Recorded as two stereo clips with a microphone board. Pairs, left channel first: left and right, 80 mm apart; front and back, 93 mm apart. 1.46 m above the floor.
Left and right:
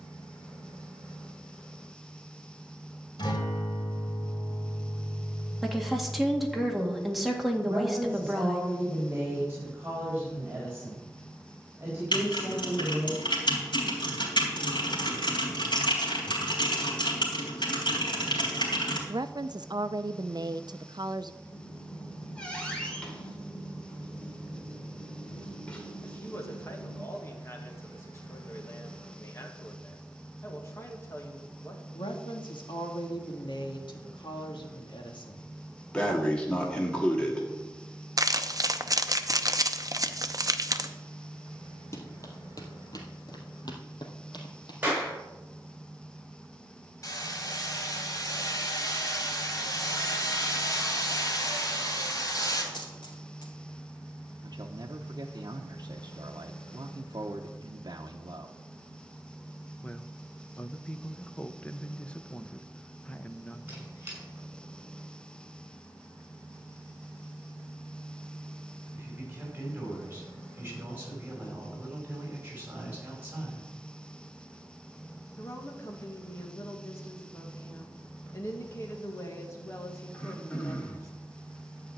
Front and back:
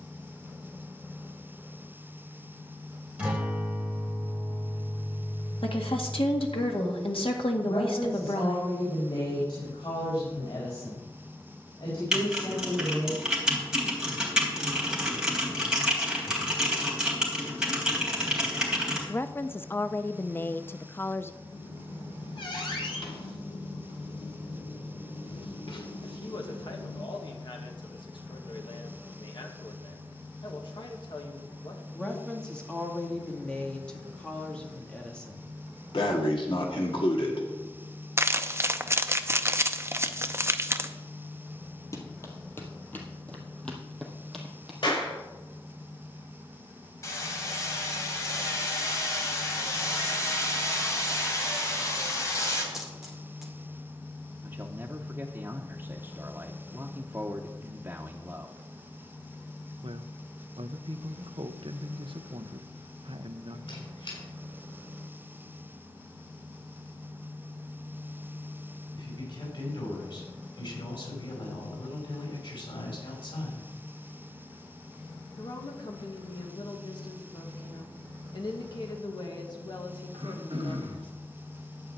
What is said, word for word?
Like a festooned girdle encircling the waist of a bride. Already been made to college in Edison, and to give something away. Reference has already been made to the collars. She was a type of all the inhabitants of this extraordinary land may have toward men. I will try to tell you what reference has already been made to the collars in Edison. Batteries not included. I shall never forget the honor, said Starlight, walking forward and bowing low. Well, other people have hoped and been disappointed. I am not. If you be kept indoors, you should also be allowed a little daily exercise outside. The Roman company knew little distance from camp and indicated the way as well as he could in the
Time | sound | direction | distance
3.2 | a guitar | 105° left | 3 m
5.6 | a woman speaking | straight ahead | 1.9 m
7.6 | a woman speaking | 25° right | 4 m
12.1 | typing on a keyboard | 100° left | 3.5 m
19.1 | a woman speaking | 65° right | 0.6 m
21.4 | a squeak | 15° left | 2.5 m
26.0 | a man speaking | 30° left | 2 m
31.9 | a woman speaking | 80° left | 2 m
35.9 | breathing | 15° left | 1.8 m
38.2 | crumpling | 120° right | 0.6 m
41.9 | running footsteps | 45° left | 2.5 m
44.8 | a clap | 20° right | 6 m
47.0 | hammering | 50° left | 2.5 m
52.7 | a dropped coin | 95° left | 2.5 m
54.4 | a man speaking | 115° right | 0.7 m
59.8 | a man speaking | 165° left | 0.7 m
63.7 | a squeak | 20° right | 6.5 m
68.9 | a man speaking | 25° right | 5 m
75.4 | a woman speaking | 35° left | 2 m
80.1 | throat clearing | 155° left | 2.5 m